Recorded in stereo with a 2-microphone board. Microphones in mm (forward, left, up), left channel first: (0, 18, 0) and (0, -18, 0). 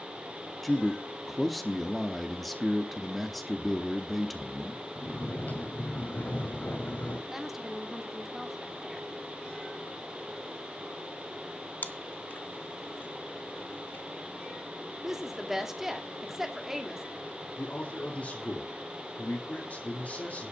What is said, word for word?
Schubert, closely allied in spirit to the master builder Beethoven. That must have been one hundred twelve back there. This is the best yet, except for Amos. The author of this book, who regrets the necessity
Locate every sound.
0.6 s a man speaking: centre (ahead or behind), 0.9 m
5.0 s snoring: 60° left (ahead or behind), 5.5 m
7.3 s a woman speaking: 10° right (ahead or behind), 1.5 m
11.8 s chewing: 60° left (ahead or behind), 0.7 m
15.0 s a woman speaking: 10° right (ahead or behind), 1.8 m
17.6 s a man speaking: 50° left (ahead or behind), 2 m